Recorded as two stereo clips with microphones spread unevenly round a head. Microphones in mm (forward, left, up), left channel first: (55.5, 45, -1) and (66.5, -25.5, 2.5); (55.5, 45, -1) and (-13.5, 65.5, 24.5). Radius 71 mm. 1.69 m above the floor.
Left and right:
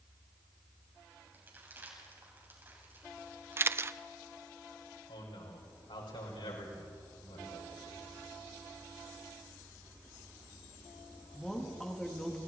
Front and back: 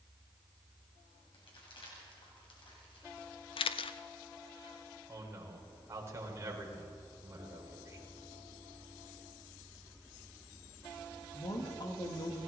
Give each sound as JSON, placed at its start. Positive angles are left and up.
{"t": 1.3, "sound": "crumpling", "azimuth_deg": -20, "distance_m": 7.5}
{"t": 3.6, "sound": "a camera shutter", "azimuth_deg": -25, "distance_m": 0.7}
{"t": 5.1, "sound": "a man speaking", "azimuth_deg": 110, "distance_m": 7.0}
{"t": 11.3, "sound": "a woman speaking", "azimuth_deg": 20, "distance_m": 3.5}